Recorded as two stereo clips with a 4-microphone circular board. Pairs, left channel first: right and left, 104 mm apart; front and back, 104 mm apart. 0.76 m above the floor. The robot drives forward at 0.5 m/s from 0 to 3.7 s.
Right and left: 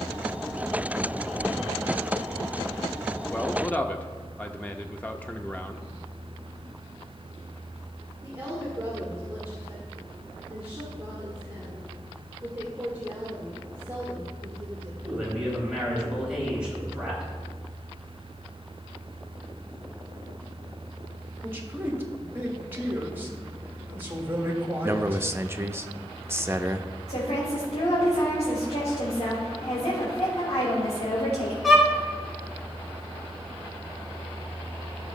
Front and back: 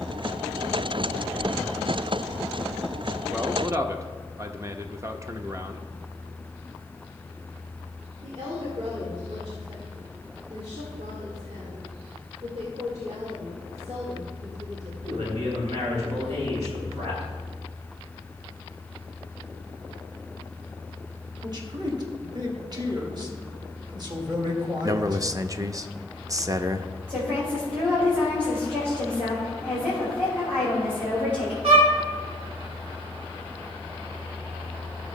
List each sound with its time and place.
3.3 s a man speaking: 125° right, 0.6 m; by 5.8 s 155° right, 0.7 m
8.2 s a woman speaking: 160° left, 1.8 m
15.0 s a man speaking: 170° left, 4 m
21.4 s a man speaking: 155° left, 1.5 m
24.8 s a man speaking: 145° left, 0.5 m
27.1 s a woman speaking: 110° right, 2.5 m
31.6 s a violin: straight behind, 2 m